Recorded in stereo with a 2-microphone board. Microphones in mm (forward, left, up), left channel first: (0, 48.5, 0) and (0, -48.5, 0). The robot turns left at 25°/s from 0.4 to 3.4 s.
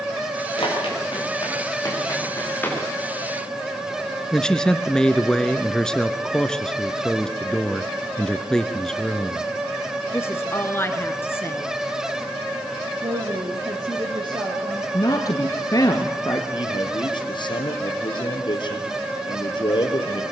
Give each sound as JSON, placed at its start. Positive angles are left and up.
{"t": 0.6, "sound": "running footsteps", "side_deg": 70, "distance_m": 9.0}
{"t": 4.3, "sound": "a man speaking", "side_deg": 10, "distance_m": 1.2}
{"t": 10.1, "sound": "a woman speaking", "side_deg": 25, "distance_m": 1.4}
{"t": 13.0, "sound": "a woman speaking", "side_deg": -55, "distance_m": 2.5}
{"t": 14.9, "sound": "a woman speaking", "side_deg": 40, "distance_m": 1.6}
{"t": 16.5, "sound": "a man speaking", "side_deg": 55, "distance_m": 2.5}